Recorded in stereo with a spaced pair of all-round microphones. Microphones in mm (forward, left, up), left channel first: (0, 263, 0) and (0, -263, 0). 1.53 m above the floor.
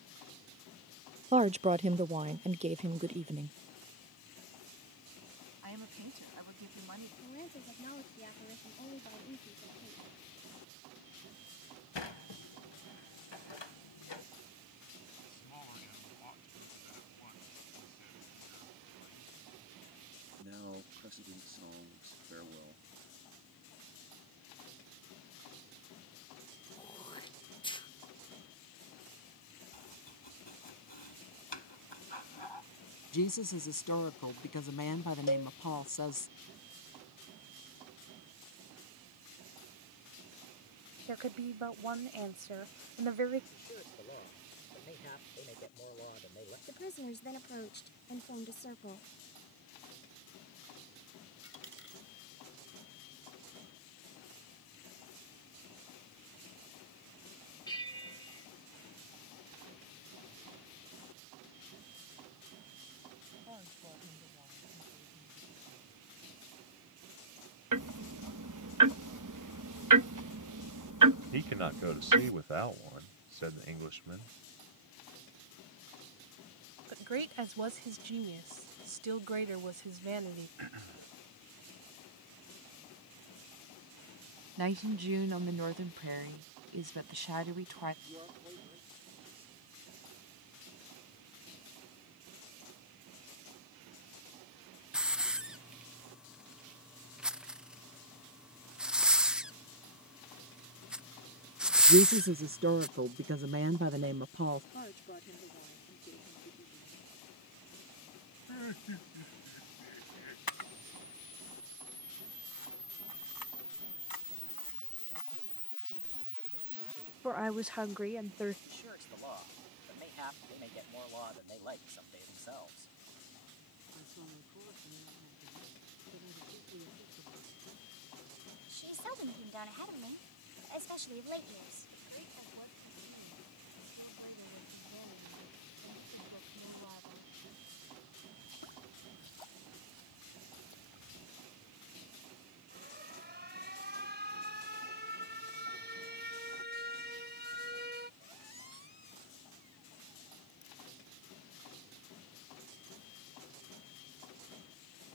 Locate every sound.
1.3 s a woman speaking: 15° right (ahead or behind)
5.6 s a woman speaking: 45° right (ahead or behind)
7.2 s a woman speaking: 15° left (ahead or behind)
11.9 s a sliding door: 55° left (ahead or behind)
15.2 s a man speaking: 60° left (ahead or behind)
20.4 s a man speaking: 25° right (ahead or behind)
26.8 s throat clearing: 10° left (ahead or behind)
29.7 s chopping: 55° left (ahead or behind)
33.1 s a woman speaking: 40° left (ahead or behind)
35.3 s a cowbell: 60° left (ahead or behind)
41.1 s a woman speaking: 70° right (ahead or behind)
43.5 s a man speaking: 20° left (ahead or behind)
46.7 s a woman speaking: 20° left (ahead or behind)
51.4 s a dropped coin: 85° right
57.7 s a bell: 10° left (ahead or behind)
63.5 s a woman speaking: 10° right (ahead or behind)
67.7 s ticking: 35° right (ahead or behind)
71.3 s a man speaking: 80° right
76.9 s a woman speaking: 65° right (ahead or behind)
80.6 s throat clearing: 65° right (ahead or behind)
84.6 s a woman speaking: 45° right (ahead or behind)
88.0 s a man speaking: 10° right (ahead or behind)
94.9 s a hiss: centre (ahead or behind)
101.9 s a woman speaking: 25° right (ahead or behind)
104.7 s a woman speaking: 20° left (ahead or behind)
108.5 s laughter: 60° left (ahead or behind)
110.5 s a camera shutter: 40° left (ahead or behind)
117.2 s a woman speaking: centre (ahead or behind)
118.7 s a man speaking: 65° right (ahead or behind)
123.9 s a woman speaking: 30° right (ahead or behind)
128.7 s a woman speaking: 75° right (ahead or behind)
131.9 s a woman speaking: 45° right (ahead or behind)
138.4 s footsteps: 55° left (ahead or behind); by 141.3 s 65° left (ahead or behind)
142.7 s an alarm: 20° right (ahead or behind)
148.2 s a squeak: 60° left (ahead or behind)